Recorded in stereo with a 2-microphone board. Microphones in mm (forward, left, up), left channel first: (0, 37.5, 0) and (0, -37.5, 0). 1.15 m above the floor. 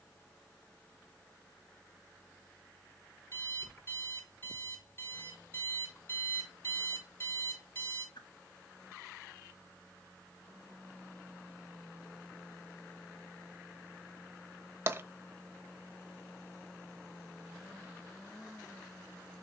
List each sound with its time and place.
3.3 s an alarm clock: 30° left (ahead or behind), 6 m
8.2 s a whoosh: 75° left (ahead or behind), 2 m
14.9 s tapping: 35° right (ahead or behind), 1.0 m